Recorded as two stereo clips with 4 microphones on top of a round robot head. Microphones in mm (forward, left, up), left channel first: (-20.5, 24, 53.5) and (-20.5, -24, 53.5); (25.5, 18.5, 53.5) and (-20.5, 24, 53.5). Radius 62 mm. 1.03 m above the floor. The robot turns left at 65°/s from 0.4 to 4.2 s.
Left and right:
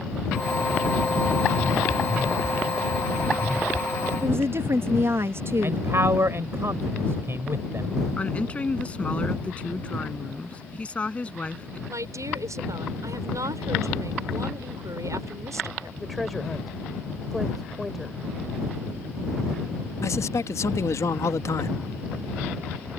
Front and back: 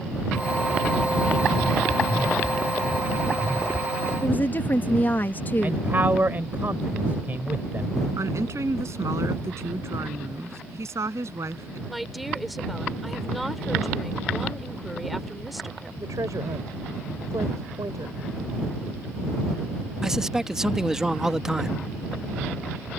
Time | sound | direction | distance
4.2 | a woman speaking | 60° right | ?
5.6 | a man speaking | 130° right | ?
8.2 | a woman speaking | 150° left | ?
11.9 | a woman speaking | 100° right | ?
16.0 | a woman speaking | 175° left | ?
20.0 | a man speaking | 95° left | ?